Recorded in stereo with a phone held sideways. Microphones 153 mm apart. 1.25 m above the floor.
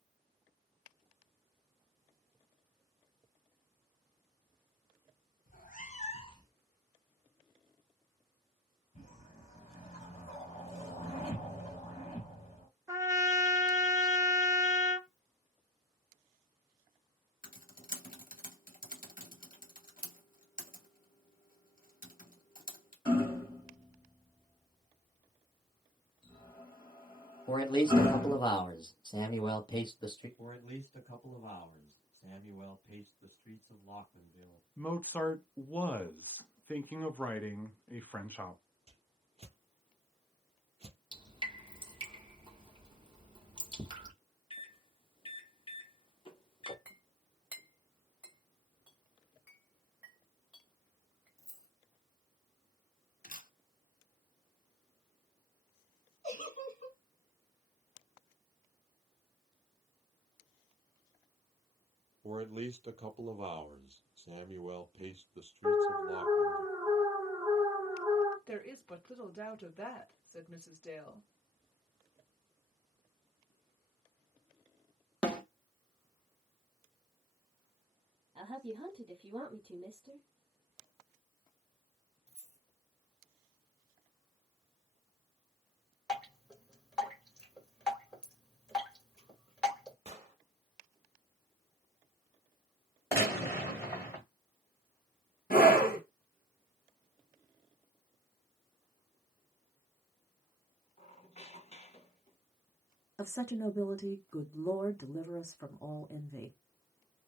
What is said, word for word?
For at least a couple of hours, Samuel paced the street. For at least a couple of hours, Samuel paced the streets of Lockmanville. Mozart was thinking of writing a French opera. For at least a couple of hours, Samuel paced the streets of Lockmanville. There is but little doubt of that, said Missus Dale. I'll have you hunted if you want me to, mister. Of such a nobility, good Lord, deliver us from all envy.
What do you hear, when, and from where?
5.5 s a cat meowing: 60° left (ahead or behind), 0.8 m; by 6.5 s 20° left (ahead or behind), 0.5 m
8.9 s a whoosh: 45° left (ahead or behind), 1.5 m
12.9 s a trumpet: 20° right (ahead or behind), 0.6 m
17.4 s typing on a keyboard: 60° left (ahead or behind), 0.9 m
23.1 s hammering: 30° left (ahead or behind), 1.6 m
27.5 s a man speaking: 30° left (ahead or behind), 0.9 m
30.4 s a man speaking: 45° left (ahead or behind), 1.4 m
34.8 s a man speaking: 10° left (ahead or behind), 0.7 m
38.9 s a whoosh: 40° right (ahead or behind), 0.5 m
41.1 s dripping: 30° right (ahead or behind), 0.9 m
44.5 s a microwave: 35° left (ahead or behind), 0.5 m
46.9 s a clink: 10° right (ahead or behind), 1.0 m
51.4 s keys jangling: 20° left (ahead or behind), 0.7 m
53.2 s a camera shutter: 60° left (ahead or behind), 0.5 m
56.2 s a giggle: 50° left (ahead or behind), 1.7 m
62.2 s a man speaking: 40° right (ahead or behind), 0.5 m
65.6 s an alarm: 20° right (ahead or behind), 0.6 m
68.5 s a woman speaking: 10° left (ahead or behind), 1.3 m
75.2 s a snare drum: 5° left (ahead or behind), 0.8 m
78.3 s a woman speaking: 35° right (ahead or behind), 0.8 m
82.3 s keys jangling: 40° left (ahead or behind), 1.3 m
86.1 s dripping: 5° left (ahead or behind), 1.2 m
90.0 s an explosion: 35° right (ahead or behind), 1.1 m
93.1 s a gunshot: 15° left (ahead or behind), 1.6 m
95.5 s a scream: 70° left (ahead or behind), 1.3 m
101.0 s a squeak: 45° left (ahead or behind), 0.7 m
103.2 s a woman speaking: 15° left (ahead or behind), 0.6 m